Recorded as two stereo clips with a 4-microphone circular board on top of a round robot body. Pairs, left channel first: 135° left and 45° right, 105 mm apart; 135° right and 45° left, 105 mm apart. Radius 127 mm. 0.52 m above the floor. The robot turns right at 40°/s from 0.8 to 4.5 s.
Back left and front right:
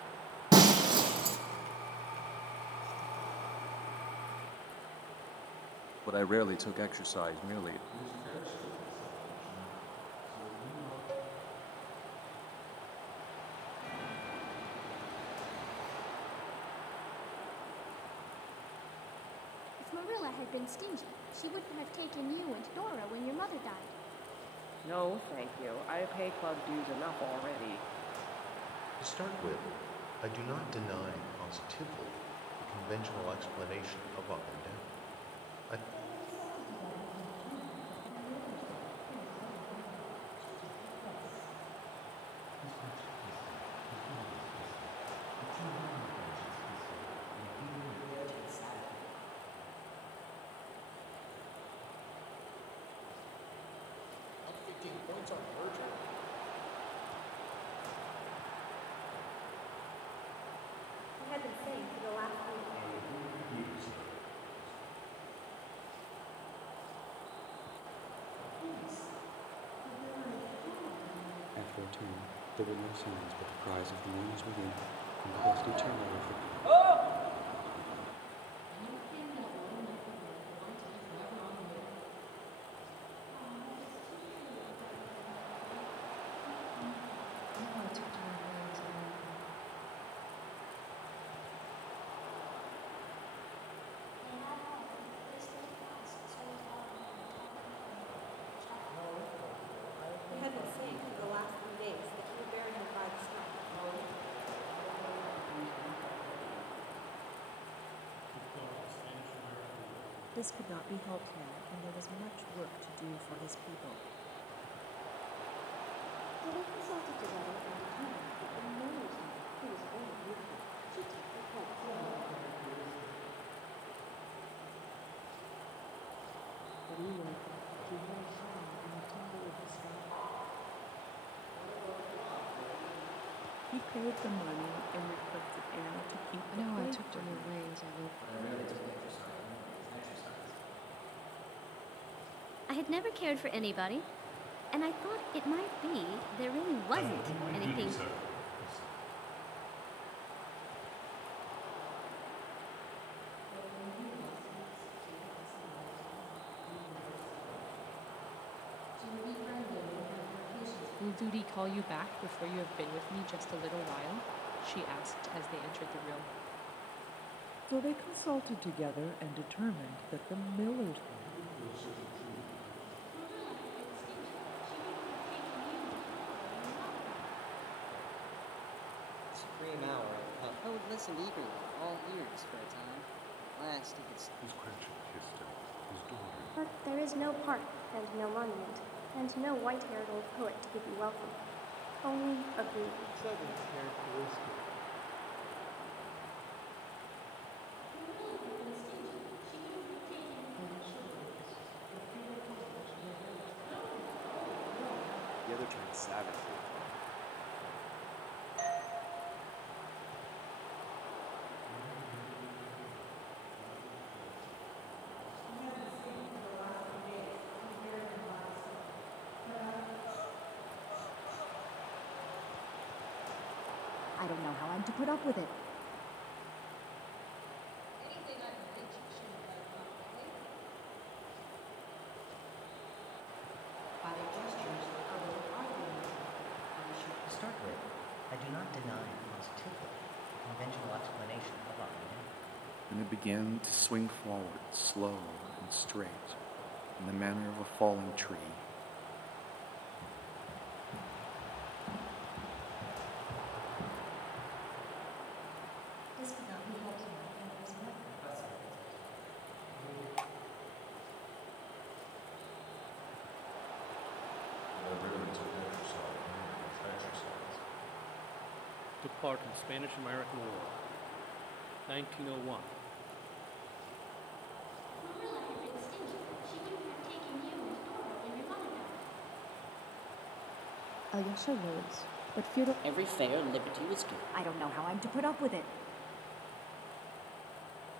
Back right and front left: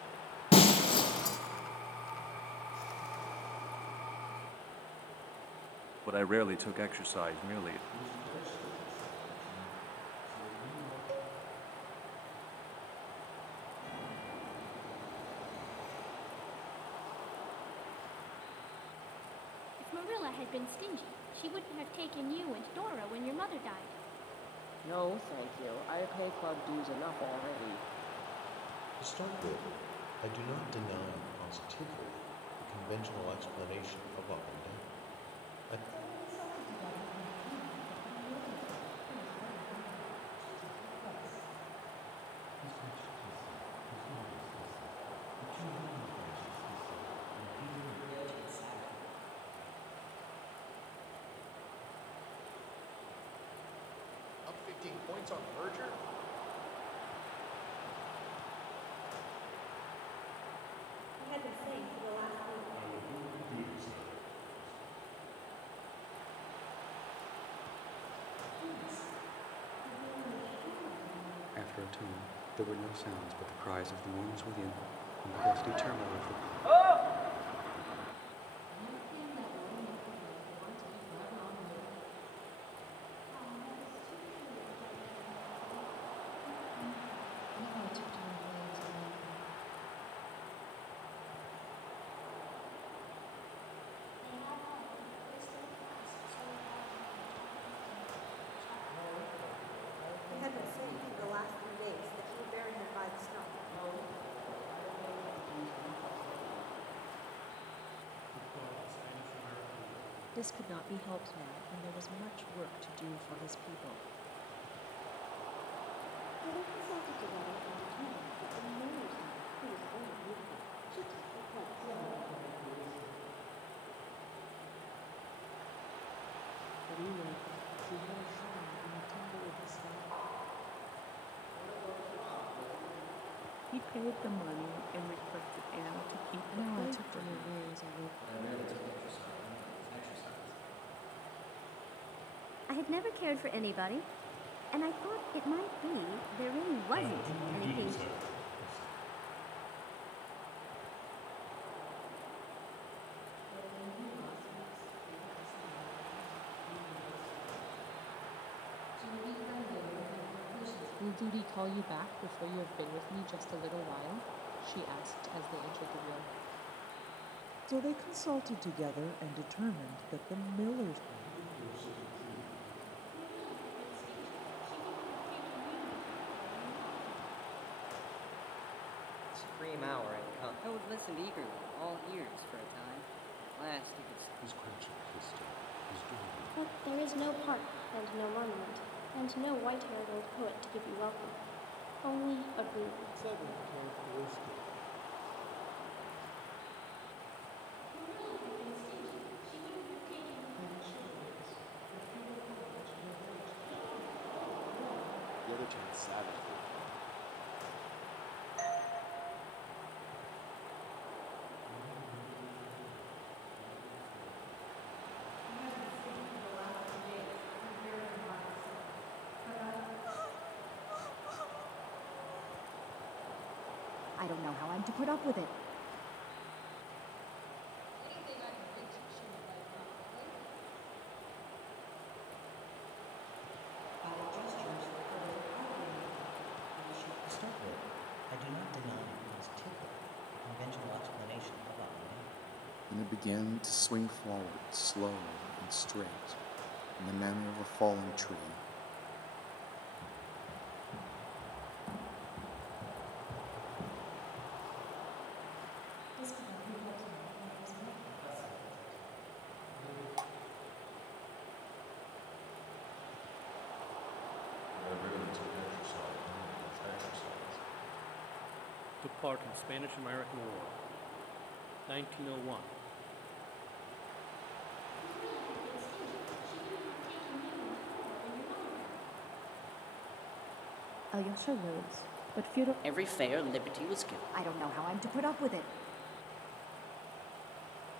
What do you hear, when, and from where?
0.5 s breaking glass: 100° right, 1.4 m; by 1.4 s 75° right, 1.4 m
6.1 s a man speaking: 105° left, 0.7 m
7.9 s a man speaking: 30° left, 5 m
11.1 s a cowbell: 35° left, 0.5 m
13.8 s a chime: 135° right, 6 m
19.8 s a woman speaking: 105° left, 1.2 m
24.8 s a woman speaking: 160° right, 1.1 m
29.0 s a man speaking: 125° right, 2.5 m
35.9 s a woman speaking: 160° left, 4 m
42.6 s a man speaking: 10° left, 4 m
48.1 s a man speaking: 75° left, 7 m
54.5 s a man speaking: 125° left, 2.5 m
61.2 s a woman speaking: 60° left, 2 m
62.7 s a man speaking: 100° left, 9 m
68.6 s a woman speaking: 80° left, 8 m
71.5 s a man speaking: 40° right, 1.6 m
75.3 s a shout: 35° right, 1.7 m
78.7 s a woman speaking: 10° right, 7 m
83.3 s a woman speaking: 50° right, 5.5 m
87.6 s a woman speaking: 95° right, 3 m
94.2 s a woman speaking: 175° right, 5.5 m
98.9 s a woman speaking: 165° right, 2.5 m
100.3 s a woman speaking: 10° right, 2 m
103.7 s a woman speaking: 90° right, 5.5 m
108.3 s a man speaking: 165° left, 6.5 m
110.3 s a woman speaking: 160° left, 0.9 m
116.4 s a woman speaking: 105° right, 2.0 m
121.8 s a man speaking: 110° right, 7.5 m
126.9 s a woman speaking: 170° left, 1.5 m
130.1 s tapping: 115° left, 9.5 m
131.6 s a man speaking: 70° right, 10 m
133.7 s a woman speaking: 175° left, 1.0 m
136.5 s a woman speaking: 115° right, 0.7 m
138.2 s a man speaking: 175° right, 8 m
142.7 s a woman speaking: 35° left, 0.7 m
146.9 s a man speaking: 130° right, 3.5 m
153.5 s a woman speaking: 165° left, 8 m
159.0 s a woman speaking: 20° left, 7.5 m
161.0 s a woman speaking: 40° left, 0.8 m
167.7 s a woman speaking: 75° left, 0.7 m
171.1 s a man speaking: 40° left, 7 m
173.0 s a woman speaking: 55° left, 6 m
179.3 s a man speaking: 55° right, 2.5 m
180.6 s a man speaking: 25° right, 1.0 m
184.4 s a man speaking: 25° left, 1.8 m
186.6 s a woman speaking: 110° right, 1.5 m
193.2 s a man speaking: 30° left, 2.0 m
197.8 s a woman speaking: 145° left, 8 m
200.5 s a woman speaking: 60° left, 9.5 m
203.6 s a woman speaking: 50° left, 10 m
205.5 s a man speaking: 15° left, 1.2 m
208.6 s a doorbell: 5° right, 5.5 m
211.7 s a man speaking: 45° left, 7 m
215.5 s a woman speaking: 120° left, 7 m
219.8 s crying: 135° left, 1.3 m
224.2 s a woman speaking: 90° left, 0.8 m
228.0 s a woman speaking: straight ahead, 4.5 m
234.0 s a woman speaking: 35° left, 7 m
237.3 s a man speaking: 55° left, 3 m
242.9 s a man speaking: 115° right, 0.8 m
249.8 s footsteps: 15° right, 7 m; by 254.7 s 25° right, 4.5 m
256.2 s a woman speaking: 130° right, 4.5 m
258.1 s a man speaking: 75° left, 8 m
260.2 s dripping: 60° left, 1.3 m
264.8 s a man speaking: 90° left, 4.5 m
269.0 s a man speaking: 5° left, 1.1 m
274.9 s a woman speaking: 145° right, 7.5 m
281.1 s a woman speaking: 100° left, 0.7 m
282.8 s a man speaking: 45° right, 1.4 m
284.3 s a woman speaking: 5° left, 1.2 m